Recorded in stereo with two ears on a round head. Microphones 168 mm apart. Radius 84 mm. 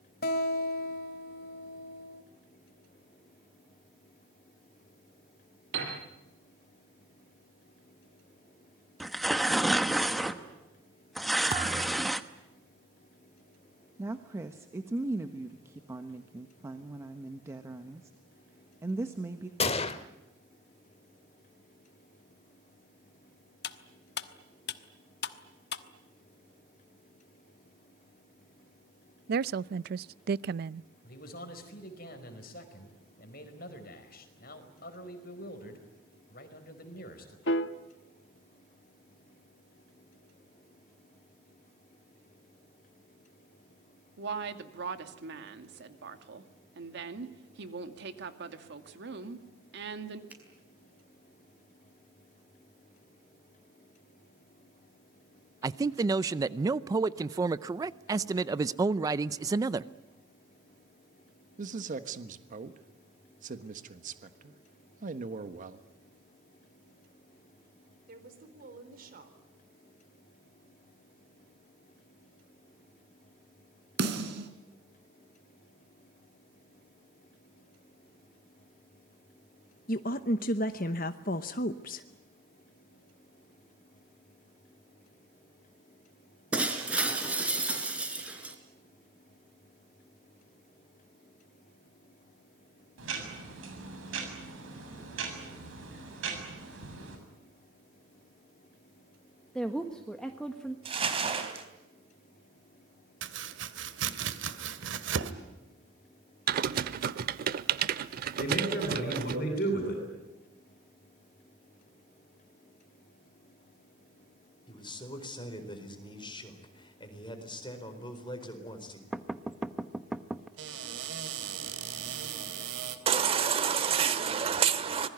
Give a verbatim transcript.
Now, Chris, it's mean of you to keep on making fun when I'm in dead earnest. And this may be... Their self-interest did come in. He was on his feet again in a second and made another dash, now utterly bewildered, right under the nearest. Why, the broadest man, said Bartle, and then he won't take up other folks' room, and the... I think the notion that no poet can form a correct estimate of his own writings is another. Missus Exum's boat, said Mister Inspector. I know her well. There was the wool in the shop. You oughtn't to let him have false hopes. Their whoops were echoed from... They make their money what they do with it. He was so excited that his knees shook, and he had to stand on both legs at once to...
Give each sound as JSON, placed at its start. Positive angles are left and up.
{"t": 0.2, "sound": "a guitar", "side_deg": 55, "distance_m": 2.0}
{"t": 5.7, "sound": "a piano", "side_deg": -75, "distance_m": 7.5}
{"t": 9.0, "sound": "tearing paper", "side_deg": 0, "distance_m": 1.0}
{"t": 11.5, "sound": "a thud", "side_deg": -30, "distance_m": 0.6}
{"t": 14.0, "sound": "a woman speaking", "side_deg": -15, "distance_m": 1.2}
{"t": 19.6, "sound": "a gunshot", "side_deg": 30, "distance_m": 0.9}
{"t": 23.6, "sound": "cutlery clinking", "side_deg": 60, "distance_m": 1.2}
{"t": 29.3, "sound": "a woman speaking", "side_deg": -55, "distance_m": 0.5}
{"t": 31.0, "sound": "a man speaking", "side_deg": 55, "distance_m": 4.5}
{"t": 37.5, "sound": "a piano", "side_deg": 65, "distance_m": 1.1}
{"t": 44.2, "sound": "a woman speaking", "side_deg": -60, "distance_m": 2.5}
{"t": 50.3, "sound": "a finger snap", "side_deg": -10, "distance_m": 5.0}
{"t": 55.6, "sound": "a man speaking", "side_deg": -20, "distance_m": 0.5}
{"t": 61.6, "sound": "a man speaking", "side_deg": -40, "distance_m": 1.4}
{"t": 68.1, "sound": "a woman speaking", "side_deg": -50, "distance_m": 4.0}
{"t": 74.0, "sound": "a snare drum", "side_deg": -60, "distance_m": 3.0}
{"t": 79.9, "sound": "a woman speaking", "side_deg": 50, "distance_m": 1.0}
{"t": 86.5, "sound": "breaking glass", "side_deg": -5, "distance_m": 3.0}
{"t": 93.0, "sound": "ticking", "side_deg": -75, "distance_m": 7.5}
{"t": 99.5, "sound": "a woman speaking", "side_deg": 5, "distance_m": 1.4}
{"t": 100.8, "sound": "crumpling", "side_deg": -30, "distance_m": 3.5}
{"t": 103.2, "sound": "chopping", "side_deg": -70, "distance_m": 1.8}
{"t": 106.5, "sound": "typing on a keyboard", "side_deg": -50, "distance_m": 0.8}
{"t": 108.4, "sound": "a man speaking", "side_deg": 50, "distance_m": 9.0}
{"t": 114.7, "sound": "a man speaking", "side_deg": 25, "distance_m": 4.5}
{"t": 119.1, "sound": "knocking", "side_deg": 0, "distance_m": 1.0}
{"t": 120.6, "sound": "a cupboard door", "side_deg": -70, "distance_m": 3.0}
{"t": 123.1, "sound": "a baby crying", "side_deg": -30, "distance_m": 1.2}